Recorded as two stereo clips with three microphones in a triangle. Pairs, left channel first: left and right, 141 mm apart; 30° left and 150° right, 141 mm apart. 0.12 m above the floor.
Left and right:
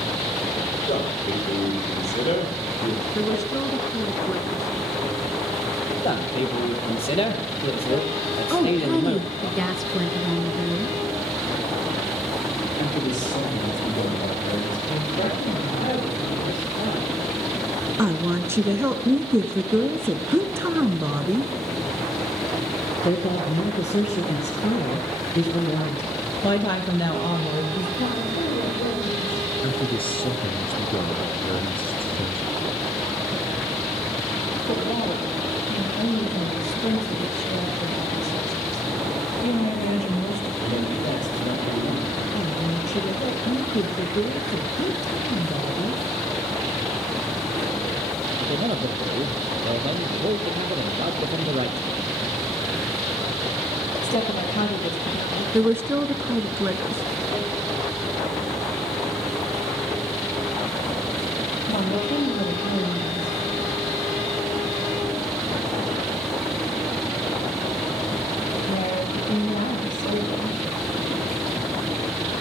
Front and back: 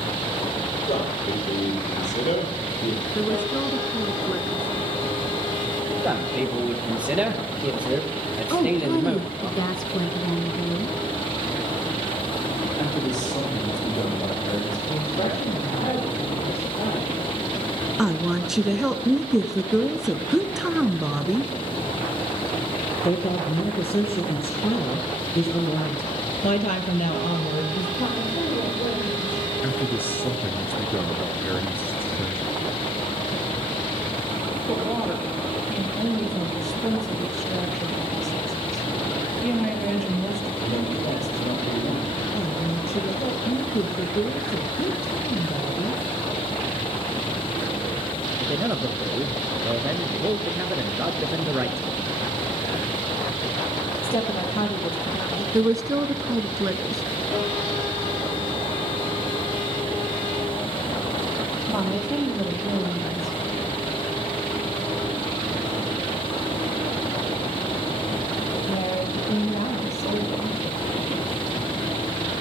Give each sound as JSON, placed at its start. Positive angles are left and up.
{"t": 0.9, "sound": "a man speaking", "azimuth_deg": 65, "distance_m": 7.0}
{"t": 3.1, "sound": "a woman speaking", "azimuth_deg": 85, "distance_m": 1.2}
{"t": 6.0, "sound": "a man speaking", "azimuth_deg": 130, "distance_m": 3.0}
{"t": 8.5, "sound": "a woman speaking", "azimuth_deg": 5, "distance_m": 1.5}
{"t": 12.8, "sound": "a man speaking", "azimuth_deg": 85, "distance_m": 8.0}
{"t": 14.9, "sound": "a man speaking", "azimuth_deg": 70, "distance_m": 6.0}
{"t": 18.0, "sound": "a woman speaking", "azimuth_deg": -70, "distance_m": 1.1}
{"t": 23.0, "sound": "a man speaking", "azimuth_deg": 65, "distance_m": 2.5}
{"t": 26.4, "sound": "a woman speaking", "azimuth_deg": 35, "distance_m": 3.0}
{"t": 28.0, "sound": "a woman speaking", "azimuth_deg": 85, "distance_m": 9.0}
{"t": 29.6, "sound": "a man speaking", "azimuth_deg": 95, "distance_m": 1.5}
{"t": 34.7, "sound": "a woman speaking", "azimuth_deg": 115, "distance_m": 3.5}
{"t": 40.6, "sound": "a man speaking", "azimuth_deg": 65, "distance_m": 8.0}
{"t": 42.3, "sound": "a woman speaking", "azimuth_deg": 65, "distance_m": 3.0}
{"t": 48.4, "sound": "a man speaking", "azimuth_deg": -85, "distance_m": 1.5}
{"t": 54.0, "sound": "a woman speaking", "azimuth_deg": 75, "distance_m": 3.5}
{"t": 55.5, "sound": "a woman speaking", "azimuth_deg": -135, "distance_m": 1.1}
{"t": 61.7, "sound": "a woman speaking", "azimuth_deg": 120, "distance_m": 4.5}
{"t": 68.5, "sound": "a woman speaking", "azimuth_deg": 70, "distance_m": 5.0}